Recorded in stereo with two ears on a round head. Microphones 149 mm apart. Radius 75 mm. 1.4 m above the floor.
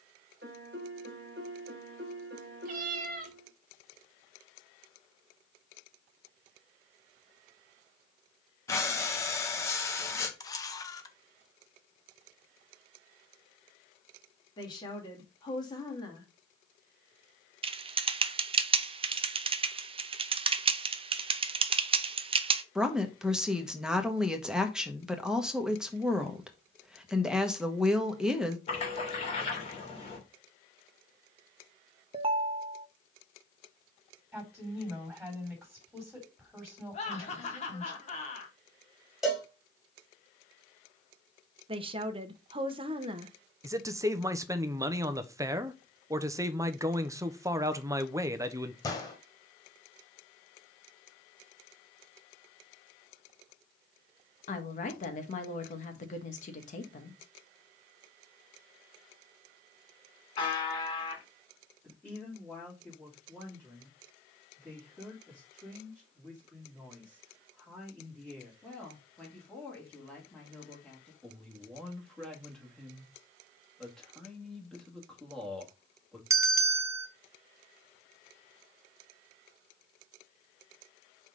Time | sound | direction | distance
0.4 | a piano | 65° right (ahead or behind) | 1.3 m
2.6 | a cat meowing | 50° right (ahead or behind) | 1.3 m
8.7 | breathing | 15° left (ahead or behind) | 1.0 m
10.4 | a camera shutter | 20° left (ahead or behind) | 0.9 m
14.6 | a woman speaking | 25° left (ahead or behind) | 2.5 m
17.6 | typing on a keyboard | 35° right (ahead or behind) | 0.6 m
22.8 | a woman speaking | 5° right (ahead or behind) | 1.0 m
28.7 | a splash | 40° left (ahead or behind) | 3 m
32.1 | a ringtone | 35° right (ahead or behind) | 0.7 m
34.3 | a woman speaking | centre (ahead or behind) | 3.5 m
36.9 | laughter | 40° left (ahead or behind) | 2 m
39.2 | a cowbell | 5° right (ahead or behind) | 3 m
41.7 | a woman speaking | 35° right (ahead or behind) | 0.8 m
43.6 | a man speaking | 20° right (ahead or behind) | 0.7 m
48.8 | a gunshot | 25° left (ahead or behind) | 1.7 m
54.5 | a woman speaking | 50° left (ahead or behind) | 1.5 m
60.4 | a buzzer | 30° left (ahead or behind) | 2 m
61.8 | a man speaking | 5° left (ahead or behind) | 2.5 m
68.6 | a woman speaking | 5° left (ahead or behind) | 3 m
71.2 | a man speaking | 5° left (ahead or behind) | 2 m
76.3 | a bell | 20° right (ahead or behind) | 0.6 m